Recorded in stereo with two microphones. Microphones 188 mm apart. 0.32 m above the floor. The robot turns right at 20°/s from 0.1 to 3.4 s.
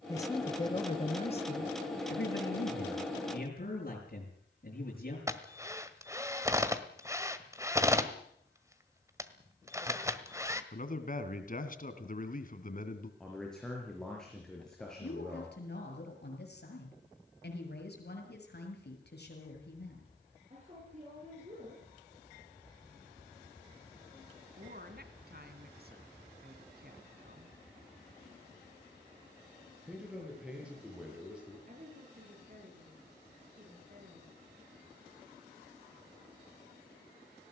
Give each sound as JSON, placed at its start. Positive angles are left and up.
{"t": 0.1, "sound": "a man speaking", "azimuth_deg": 20, "distance_m": 1.5}
{"t": 2.1, "sound": "a man speaking", "side_deg": 75, "distance_m": 7.0}
{"t": 5.3, "sound": "a drill", "side_deg": -15, "distance_m": 1.5}
{"t": 10.7, "sound": "a man speaking", "side_deg": 45, "distance_m": 2.5}
{"t": 13.2, "sound": "a man speaking", "side_deg": 5, "distance_m": 5.0}
{"t": 15.0, "sound": "a woman speaking", "side_deg": 60, "distance_m": 7.0}
{"t": 20.5, "sound": "a woman speaking", "side_deg": -35, "distance_m": 7.5}
{"t": 24.6, "sound": "a woman speaking", "side_deg": -55, "distance_m": 2.5}
{"t": 29.9, "sound": "a man speaking", "side_deg": -5, "distance_m": 8.0}
{"t": 31.7, "sound": "a woman speaking", "side_deg": -45, "distance_m": 7.0}